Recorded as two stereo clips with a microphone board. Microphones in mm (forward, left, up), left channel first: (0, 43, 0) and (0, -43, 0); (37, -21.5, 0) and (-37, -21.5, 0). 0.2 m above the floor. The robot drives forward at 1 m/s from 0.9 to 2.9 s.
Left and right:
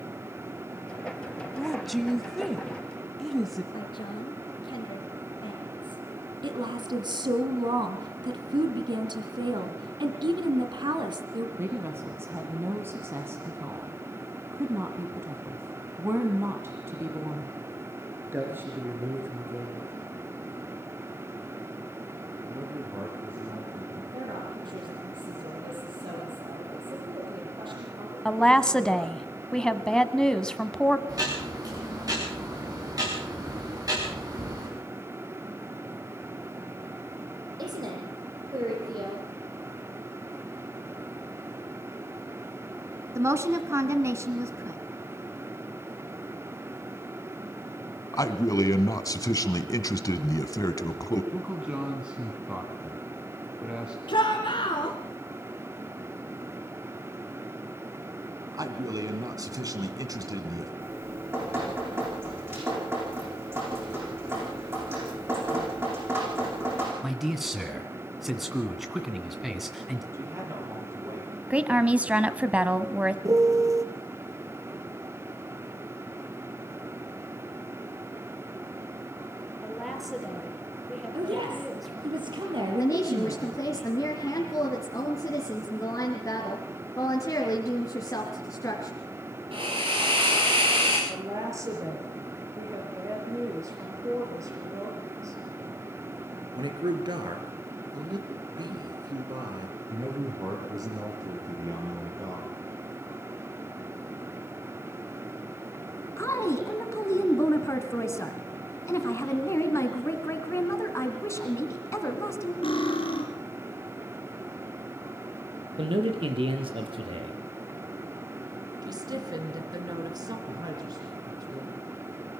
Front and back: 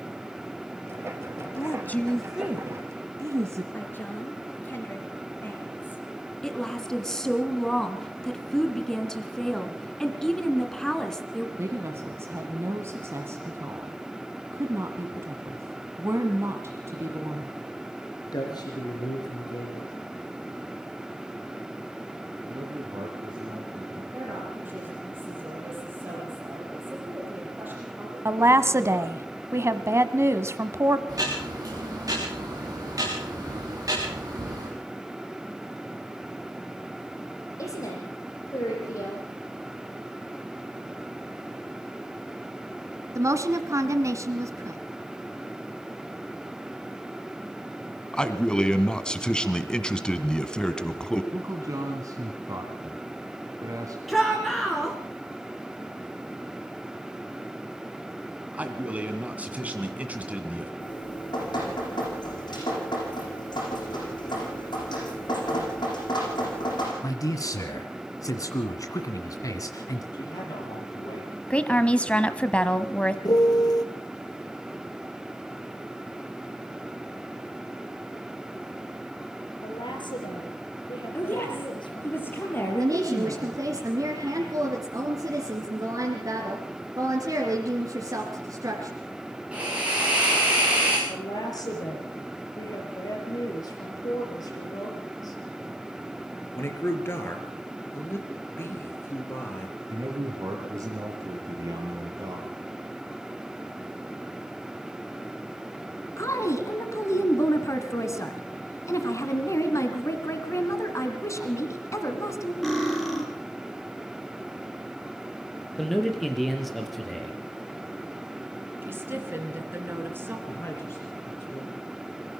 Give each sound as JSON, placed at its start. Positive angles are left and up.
{"t": 1.6, "sound": "a woman speaking", "azimuth_deg": 0, "distance_m": 1.1}
{"t": 3.7, "sound": "a woman speaking", "azimuth_deg": 60, "distance_m": 3.5}
{"t": 6.4, "sound": "a woman speaking", "azimuth_deg": -85, "distance_m": 2.0}
{"t": 11.6, "sound": "a woman speaking", "azimuth_deg": -140, "distance_m": 1.5}
{"t": 18.3, "sound": "a man speaking", "azimuth_deg": -25, "distance_m": 3.5}
{"t": 22.4, "sound": "a man speaking", "azimuth_deg": -150, "distance_m": 5.5}
{"t": 24.1, "sound": "a woman speaking", "azimuth_deg": -115, "distance_m": 6.5}
{"t": 28.2, "sound": "a woman speaking", "azimuth_deg": 165, "distance_m": 1.1}
{"t": 31.1, "sound": "ticking", "azimuth_deg": -140, "distance_m": 7.0}
{"t": 37.6, "sound": "a woman speaking", "azimuth_deg": -50, "distance_m": 7.5}
{"t": 43.1, "sound": "a woman speaking", "azimuth_deg": -140, "distance_m": 1.7}
{"t": 48.1, "sound": "a man speaking", "azimuth_deg": 75, "distance_m": 1.5}
{"t": 51.3, "sound": "a man speaking", "azimuth_deg": -165, "distance_m": 2.0}
{"t": 54.1, "sound": "a shout", "azimuth_deg": 90, "distance_m": 2.0}
{"t": 58.5, "sound": "a man speaking", "azimuth_deg": -115, "distance_m": 2.5}
{"t": 60.8, "sound": "dripping", "azimuth_deg": -25, "distance_m": 9.5}
{"t": 67.0, "sound": "a man speaking", "azimuth_deg": -5, "distance_m": 1.9}
{"t": 70.1, "sound": "a man speaking", "azimuth_deg": -30, "distance_m": 5.5}
{"t": 71.5, "sound": "a woman speaking", "azimuth_deg": -50, "distance_m": 1.0}
{"t": 73.2, "sound": "a piano", "azimuth_deg": -35, "distance_m": 1.0}
{"t": 79.6, "sound": "a woman speaking", "azimuth_deg": 0, "distance_m": 4.5}
{"t": 81.1, "sound": "a woman speaking", "azimuth_deg": -65, "distance_m": 3.5}
{"t": 82.8, "sound": "a woman speaking", "azimuth_deg": 140, "distance_m": 2.5}
{"t": 89.5, "sound": "a hiss", "azimuth_deg": -105, "distance_m": 7.5}
{"t": 91.1, "sound": "a woman speaking", "azimuth_deg": -35, "distance_m": 5.5}
{"t": 96.5, "sound": "a man speaking", "azimuth_deg": -60, "distance_m": 3.0}
{"t": 99.9, "sound": "a man speaking", "azimuth_deg": -135, "distance_m": 4.0}
{"t": 106.2, "sound": "a woman speaking", "azimuth_deg": 40, "distance_m": 2.0}
{"t": 112.6, "sound": "cutlery clinking", "azimuth_deg": 85, "distance_m": 3.5}
{"t": 115.8, "sound": "a man speaking", "azimuth_deg": -90, "distance_m": 3.5}
{"t": 118.8, "sound": "a woman speaking", "azimuth_deg": -120, "distance_m": 2.5}
{"t": 120.5, "sound": "a man speaking", "azimuth_deg": -60, "distance_m": 2.0}